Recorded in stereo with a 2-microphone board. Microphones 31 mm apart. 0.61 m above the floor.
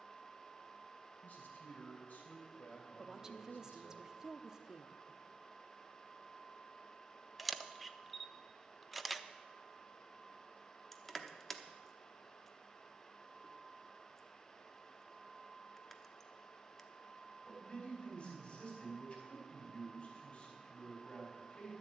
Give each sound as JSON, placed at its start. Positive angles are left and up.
{"t": 1.2, "sound": "a man speaking", "side_deg": 70, "distance_m": 3.0}
{"t": 3.0, "sound": "a woman speaking", "side_deg": -20, "distance_m": 0.9}
{"t": 7.4, "sound": "a camera shutter", "side_deg": 0, "distance_m": 0.6}
{"t": 10.9, "sound": "crushing", "side_deg": 10, "distance_m": 0.8}
{"t": 17.4, "sound": "a man speaking", "side_deg": 35, "distance_m": 3.5}